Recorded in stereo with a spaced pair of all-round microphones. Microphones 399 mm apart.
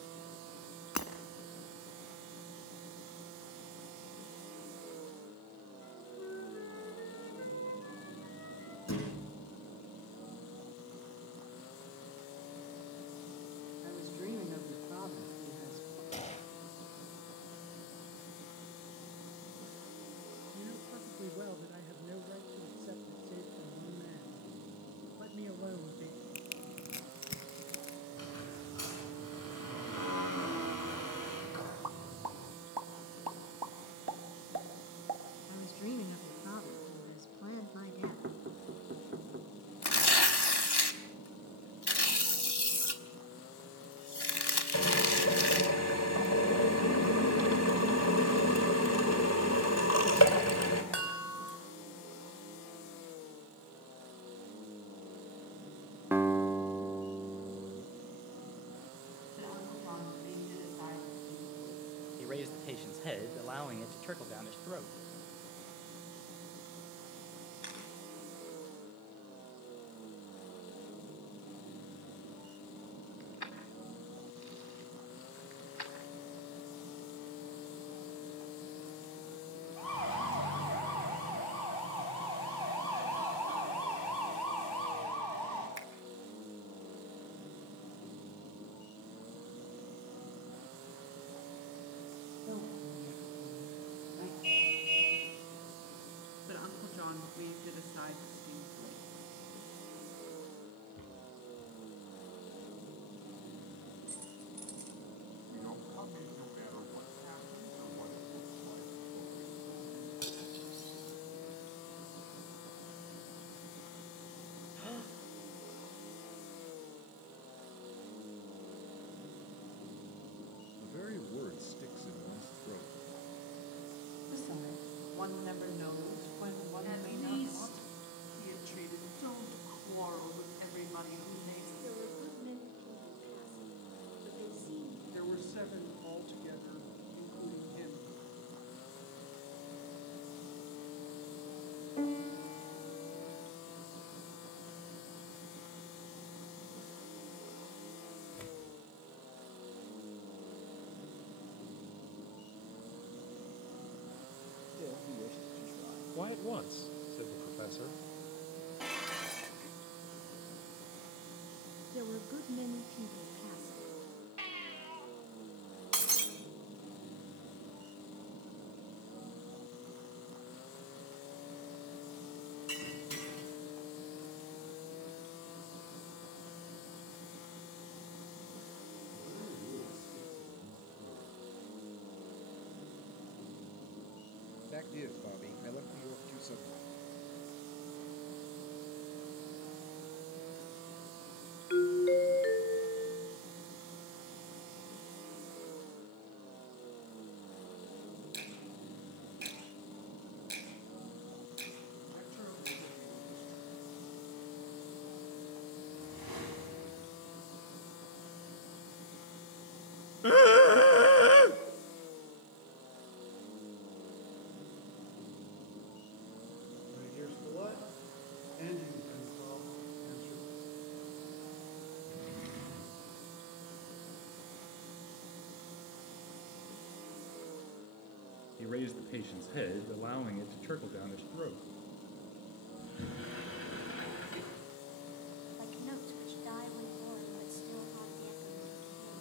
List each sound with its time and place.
0.9 s breaking glass: 40° left (ahead or behind), 1.5 m
5.8 s a flute: 35° left (ahead or behind), 4 m
8.9 s a thud: 40° left (ahead or behind), 6.5 m
13.8 s a woman speaking: 5° right (ahead or behind), 3 m
16.1 s a gunshot: 15° left (ahead or behind), 1.0 m
20.5 s a man speaking: 30° right (ahead or behind), 1.1 m
26.4 s crushing: 45° left (ahead or behind), 0.7 m
28.1 s a squeak: 50° left (ahead or behind), 6.5 m
31.8 s a pop: 70° right (ahead or behind), 1.7 m
35.5 s a woman speaking: 40° left (ahead or behind), 1.4 m
38.0 s knocking: 30° right (ahead or behind), 2.0 m
39.8 s tearing paper: 75° left (ahead or behind), 1.5 m
44.7 s a drill: 40° left (ahead or behind), 3 m
50.9 s a chime: 75° right (ahead or behind), 2.5 m
56.1 s a guitar: 5° right (ahead or behind), 0.8 m
59.4 s a woman speaking: 55° left (ahead or behind), 8.5 m
62.2 s a man speaking: centre (ahead or behind), 1.2 m
67.6 s a camera shutter: 75° right (ahead or behind), 4.5 m
73.2 s keys jangling: 65° left (ahead or behind), 2.5 m
79.8 s a siren: 55° left (ahead or behind), 4.5 m; by 85.7 s 75° left (ahead or behind), 8 m
85.8 s a finger snap: 65° right (ahead or behind), 2.5 m
92.5 s a woman speaking: 25° right (ahead or behind), 3 m
94.4 s a car horn: centre (ahead or behind), 9.5 m
96.5 s a woman speaking: 35° right (ahead or behind), 2.5 m
101.0 s footsteps: 55° left (ahead or behind), 4 m; by 102.7 s 65° left (ahead or behind), 6 m
104.1 s keys jangling: 90° right, 3 m
105.5 s a man speaking: 60° right (ahead or behind), 2 m
110.2 s cutlery clinking: 40° right (ahead or behind), 7 m
114.8 s a gasp: 5° left (ahead or behind), 2 m
120.8 s a man speaking: 30° left (ahead or behind), 0.9 m
124.3 s a woman speaking: 75° right (ahead or behind), 3.5 m
126.8 s a woman speaking: 55° left (ahead or behind), 3 m
131.8 s a woman speaking: 30° right (ahead or behind), 3.5 m
135.1 s a woman speaking: 75° left (ahead or behind), 2.5 m
142.0 s a piano: 15° left (ahead or behind), 0.8 m
148.3 s tearing paper: 5° left (ahead or behind), 2.5 m
154.7 s a man speaking: 20° right (ahead or behind), 1.2 m
156.2 s a man speaking: 15° left (ahead or behind), 0.7 m
158.8 s dishes clattering: centre (ahead or behind), 1.0 m
161.9 s a woman speaking: 35° right (ahead or behind), 1.4 m
164.4 s a baby crying: 80° right, 4 m
165.9 s breaking glass: 55° right (ahead or behind), 2 m
172.7 s breaking glass: 60° left (ahead or behind), 8 m
179.1 s a man speaking: 20° right (ahead or behind), 9.5 m
184.7 s a man speaking: 25° left (ahead or behind), 0.9 m
191.7 s a doorbell: 25° left (ahead or behind), 0.9 m
198.3 s a finger snap: 25° right (ahead or behind), 6 m
202.0 s a man speaking: 60° left (ahead or behind), 2.0 m
205.9 s a whoosh: 60° right (ahead or behind), 3.5 m
210.2 s a scream: 35° left (ahead or behind), 0.8 m
216.9 s a man speaking: 20° left (ahead or behind), 4 m
222.1 s a drawer: 55° right (ahead or behind), 5 m
228.6 s a man speaking: 30° left (ahead or behind), 1.1 m
232.8 s a sliding door: 35° left (ahead or behind), 6 m
235.6 s a woman speaking: 70° left (ahead or behind), 2.5 m